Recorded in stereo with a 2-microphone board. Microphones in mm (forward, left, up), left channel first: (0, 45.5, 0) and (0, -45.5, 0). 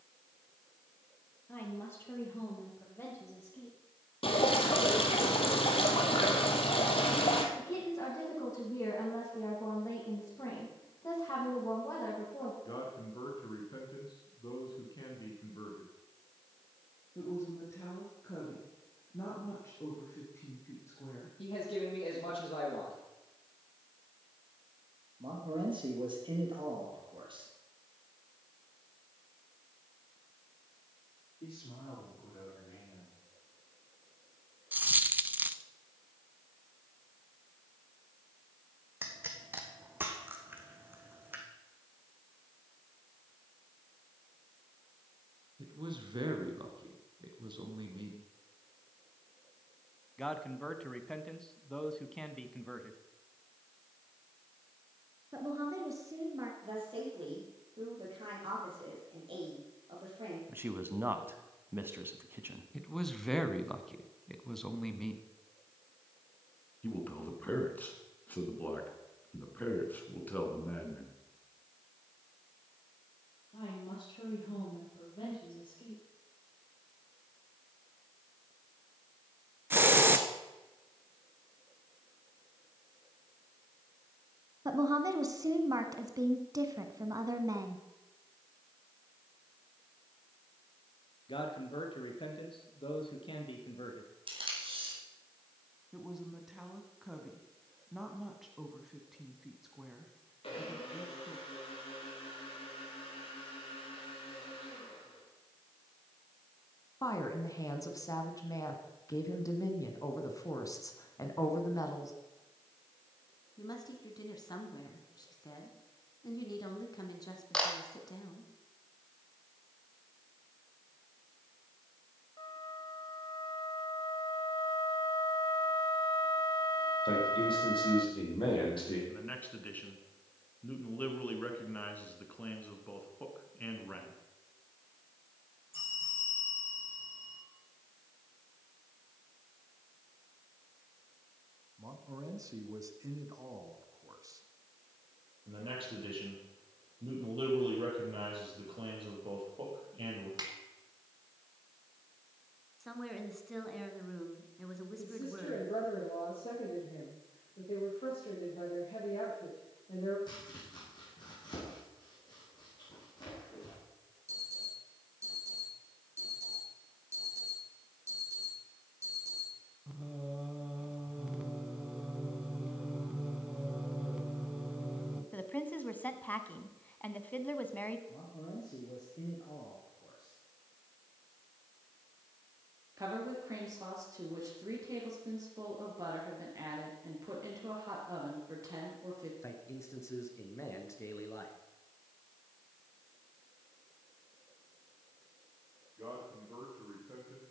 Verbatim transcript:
I must hurry home and prevent his escape. The kittens are difficult to rear unless they are born late in the spring, thus having the warm weather before them. God convert to repentance those who can be converted. It was a metallic cubby, not much over fifteen feet square. He has given me as much as I want. Montmorency was in it all, of course. He smiled and put out her hand. It was very lucky. It was only me. God convert to repentance those who can be converted. But Muhammad was soon marked thus safely through the kind offices and aid of the friends. She was not mistress of the kitchen. It was very lucky. It was only me. He will tell the parrots, said the black, and the parrots will tell the madman. I must hurry home and prevent his escape. But Muhammad was soon marked as being different from other men. God convert to repentance those who can be converted. It was a metallic cubby, not much over fifteen feet square. Fire in the hands of savage man gave him dominion over the forests and over the metals. You must eat your dinner somewhere, she said, and you need only come in just before you sit down. Cite instances in man state. In the next edition, Newton liberally recognizes the claims of both Hooke and Wren. Montmorency was in it all, of course. In the next edition, Newton liberally recognizes the claims of both Hooke and Wren. Somewhere in the still air of the room, there was a whispered His sister word. And brother-in-law seconded him, but they were frustrated by their heavy outfit and their... So the princes were sent packing, and the fiddler was married. Montmorency was in it all. Cover with cream sauce to which three tablespoonsful of butter have been added and put into a hot oven for ten or fifteen. Cite instances in man's daily life. God convert to repentance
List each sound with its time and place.
1.5 s a woman speaking: 20° left (ahead or behind), 3.5 m; by 3.8 s 25° left (ahead or behind), 6 m
4.2 s dripping: 75° left (ahead or behind), 2.0 m
7.5 s a woman speaking: 35° left (ahead or behind), 7.5 m
12.7 s a man speaking: 45° left (ahead or behind), 2.5 m
17.1 s a woman speaking: 30° left (ahead or behind), 3.5 m
21.4 s a man speaking: 80° left, 8.5 m
25.2 s a man speaking: 60° right (ahead or behind), 4 m
31.4 s a man speaking: 85° left, 9 m
34.7 s a dropped coin: 20° right (ahead or behind), 0.5 m
39.0 s a pop: 20° right (ahead or behind), 1.9 m
45.6 s a man speaking: 55° right (ahead or behind), 2 m
50.2 s a man speaking: 5° left (ahead or behind), 1.0 m
55.3 s a woman speaking: 35° right (ahead or behind), 3 m
56.6 s a woman speaking: 65° right (ahead or behind), 5.5 m
60.5 s a man speaking: 25° right (ahead or behind), 1.1 m
62.7 s a man speaking: 5° left (ahead or behind), 1.1 m
66.8 s a man speaking: 20° left (ahead or behind), 2.5 m
73.5 s a woman speaking: 60° left (ahead or behind), 5.5 m
79.7 s a hiss: 25° right (ahead or behind), 1.1 m
84.7 s a woman speaking: 40° right (ahead or behind), 1.5 m
91.3 s a man speaking: 60° left (ahead or behind), 2.5 m
94.3 s tape being pulled: 70° right (ahead or behind), 4 m
95.9 s a woman speaking: 5° right (ahead or behind), 1.4 m
100.4 s a blender: 85° left, 6 m
107.0 s a woman speaking: 35° left (ahead or behind), 1.9 m
113.6 s a woman speaking: 45° left (ahead or behind), 2 m
117.5 s a camera shutter: 10° left (ahead or behind), 2.5 m
122.4 s a flute: 55° left (ahead or behind), 0.5 m
127.0 s a man speaking: 60° left (ahead or behind), 5.5 m
129.1 s a man speaking: 15° left (ahead or behind), 2 m
135.7 s a bell: 85° left, 7 m
141.8 s a man speaking: 35° right (ahead or behind), 1.5 m
145.5 s a man speaking: 65° right (ahead or behind), 6 m
150.4 s a snare drum: 45° right (ahead or behind), 2.0 m
152.8 s a woman speaking: centre (ahead or behind), 1.8 m
155.0 s a woman speaking: 80° left, 7.5 m
160.3 s chopping: 50° left (ahead or behind), 5.5 m
164.3 s an alarm: 30° right (ahead or behind), 6 m
169.9 s singing: 10° right (ahead or behind), 1.3 m
175.3 s a woman speaking: 20° left (ahead or behind), 1.0 m
178.1 s a man speaking: 45° left (ahead or behind), 2.5 m
183.0 s a woman speaking: 35° right (ahead or behind), 4.5 m
189.4 s a man speaking: 30° left (ahead or behind), 2 m
196.0 s a man speaking: 30° right (ahead or behind), 6.5 m